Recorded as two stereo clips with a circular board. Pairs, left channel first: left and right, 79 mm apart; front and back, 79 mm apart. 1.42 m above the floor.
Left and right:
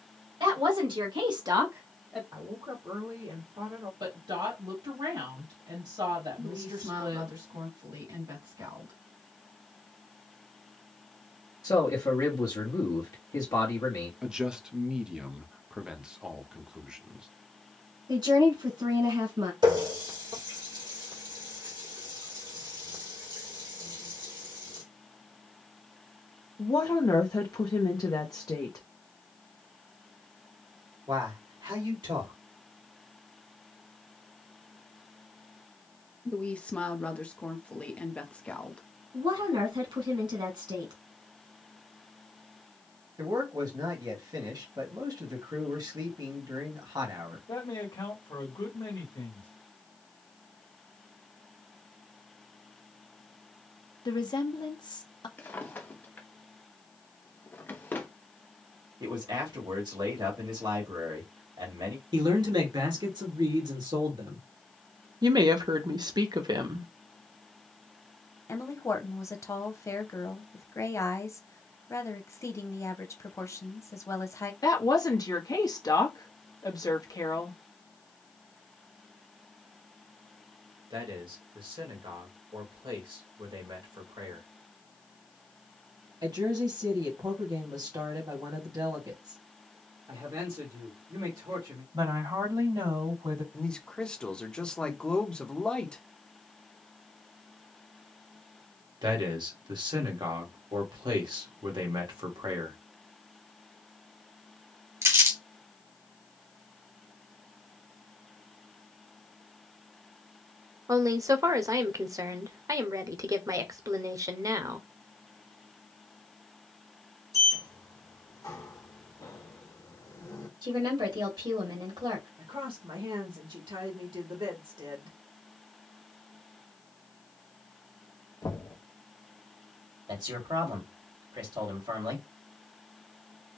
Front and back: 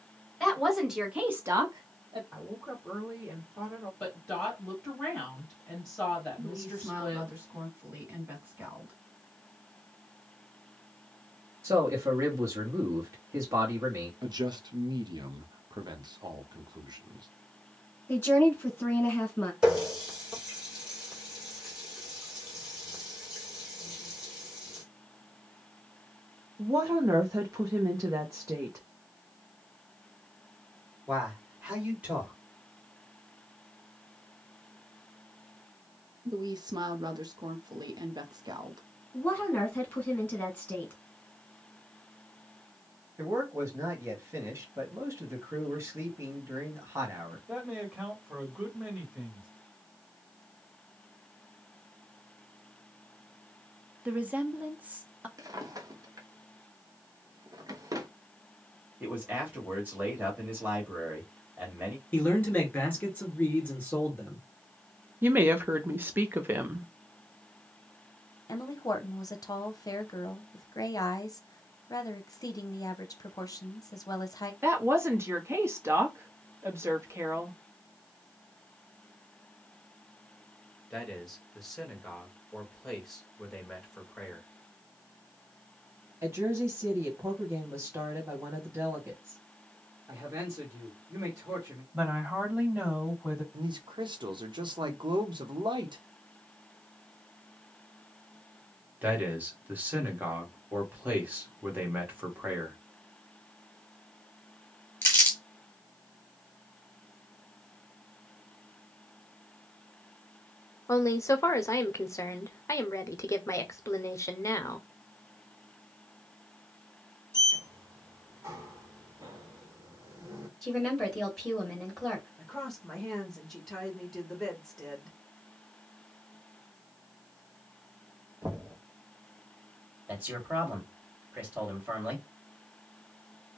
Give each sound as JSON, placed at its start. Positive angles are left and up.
{"t": 0.4, "sound": "a woman speaking", "azimuth_deg": -85, "distance_m": 2.0}
{"t": 2.3, "sound": "a woman speaking", "azimuth_deg": -115, "distance_m": 2.5}
{"t": 4.0, "sound": "a woman speaking", "azimuth_deg": -85, "distance_m": 2.5}
{"t": 6.4, "sound": "a woman speaking", "azimuth_deg": -110, "distance_m": 2.5}
{"t": 11.6, "sound": "a man speaking", "azimuth_deg": 130, "distance_m": 1.1}
{"t": 14.2, "sound": "a man speaking", "azimuth_deg": -170, "distance_m": 0.8}
{"t": 18.1, "sound": "a woman speaking", "azimuth_deg": -65, "distance_m": 1.8}
{"t": 19.6, "sound": "a running tap", "azimuth_deg": -100, "distance_m": 2.5}
{"t": 26.6, "sound": "a woman speaking", "azimuth_deg": 130, "distance_m": 0.7}
{"t": 31.1, "sound": "a man speaking", "azimuth_deg": -105, "distance_m": 2.0}
{"t": 36.2, "sound": "a woman speaking", "azimuth_deg": 160, "distance_m": 0.8}
{"t": 39.1, "sound": "a woman speaking", "azimuth_deg": -70, "distance_m": 1.9}
{"t": 43.2, "sound": "a man speaking", "azimuth_deg": -125, "distance_m": 1.7}
{"t": 47.5, "sound": "a man speaking", "azimuth_deg": 110, "distance_m": 1.4}
{"t": 54.0, "sound": "a woman speaking", "azimuth_deg": 110, "distance_m": 0.9}
{"t": 55.4, "sound": "a drawer", "azimuth_deg": 150, "distance_m": 0.9}
{"t": 59.0, "sound": "a man speaking", "azimuth_deg": -110, "distance_m": 2.0}
{"t": 62.1, "sound": "a man speaking", "azimuth_deg": -70, "distance_m": 2.0}
{"t": 65.2, "sound": "a woman speaking", "azimuth_deg": -120, "distance_m": 0.7}
{"t": 68.5, "sound": "a woman speaking", "azimuth_deg": 40, "distance_m": 0.8}
{"t": 74.6, "sound": "a woman speaking", "azimuth_deg": 125, "distance_m": 1.1}
{"t": 80.9, "sound": "a man speaking", "azimuth_deg": -85, "distance_m": 1.8}
{"t": 86.2, "sound": "a woman speaking", "azimuth_deg": -125, "distance_m": 1.8}
{"t": 90.1, "sound": "a man speaking", "azimuth_deg": -115, "distance_m": 1.6}
{"t": 91.9, "sound": "a woman speaking", "azimuth_deg": -110, "distance_m": 2.5}
{"t": 93.5, "sound": "a man speaking", "azimuth_deg": 170, "distance_m": 0.9}
{"t": 99.0, "sound": "a man speaking", "azimuth_deg": -115, "distance_m": 1.6}
{"t": 105.0, "sound": "crumpling", "azimuth_deg": -60, "distance_m": 1.6}
{"t": 110.9, "sound": "a woman speaking", "azimuth_deg": -50, "distance_m": 0.7}
{"t": 117.3, "sound": "a sliding door", "azimuth_deg": 130, "distance_m": 1.6}
{"t": 120.6, "sound": "a woman speaking", "azimuth_deg": -85, "distance_m": 2.5}
{"t": 122.4, "sound": "a woman speaking", "azimuth_deg": -85, "distance_m": 1.7}
{"t": 128.4, "sound": "knocking", "azimuth_deg": 130, "distance_m": 1.0}
{"t": 130.1, "sound": "a man speaking", "azimuth_deg": -110, "distance_m": 2.5}